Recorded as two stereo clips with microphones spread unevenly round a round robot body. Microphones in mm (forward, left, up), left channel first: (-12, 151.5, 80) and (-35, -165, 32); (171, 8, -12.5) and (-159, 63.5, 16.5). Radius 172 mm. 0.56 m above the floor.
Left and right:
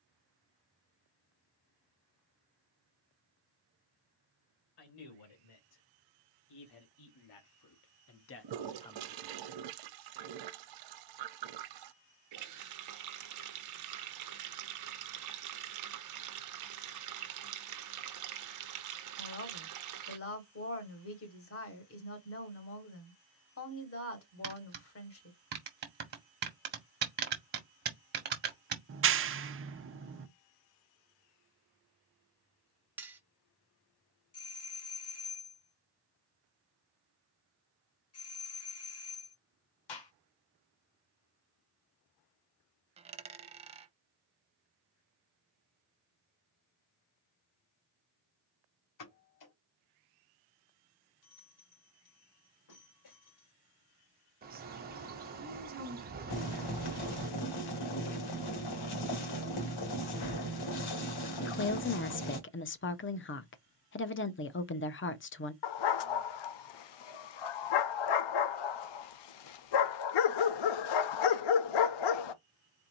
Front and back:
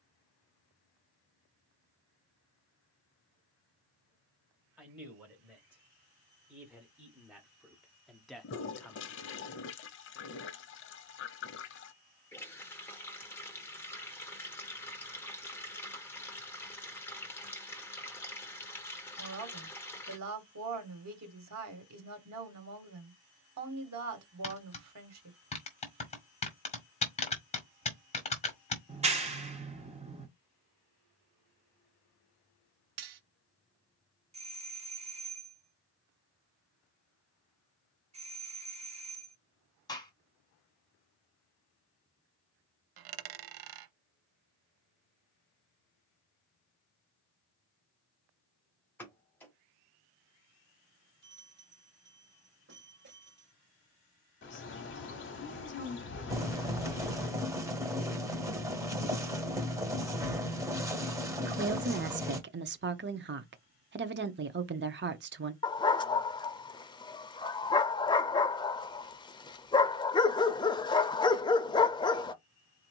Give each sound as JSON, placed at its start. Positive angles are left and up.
{"t": 4.8, "sound": "a man speaking", "azimuth_deg": 85, "distance_m": 2.5}
{"t": 8.4, "sound": "a toilet flushing", "azimuth_deg": -65, "distance_m": 0.5}
{"t": 12.3, "sound": "a running tap", "azimuth_deg": -90, "distance_m": 1.0}
{"t": 19.2, "sound": "a woman speaking", "azimuth_deg": 135, "distance_m": 2.0}
{"t": 24.4, "sound": "tapping", "azimuth_deg": -70, "distance_m": 1.6}
{"t": 28.9, "sound": "a clap", "azimuth_deg": -120, "distance_m": 0.9}
{"t": 33.0, "sound": "cutlery clinking", "azimuth_deg": -175, "distance_m": 0.9}
{"t": 34.3, "sound": "a doorbell", "azimuth_deg": 105, "distance_m": 1.3}
{"t": 39.9, "sound": "a gunshot", "azimuth_deg": 70, "distance_m": 1.9}
{"t": 43.0, "sound": "a dropped coin", "azimuth_deg": -170, "distance_m": 0.6}
{"t": 49.0, "sound": "a pop", "azimuth_deg": 70, "distance_m": 2.0}
{"t": 51.2, "sound": "a bell", "azimuth_deg": 110, "distance_m": 3.0}
{"t": 54.4, "sound": "a bird", "azimuth_deg": -50, "distance_m": 1.2}
{"t": 56.3, "sound": "boiling", "azimuth_deg": 90, "distance_m": 1.9}
{"t": 61.4, "sound": "a woman speaking", "azimuth_deg": 125, "distance_m": 0.7}
{"t": 65.6, "sound": "a dog barking", "azimuth_deg": 70, "distance_m": 0.6}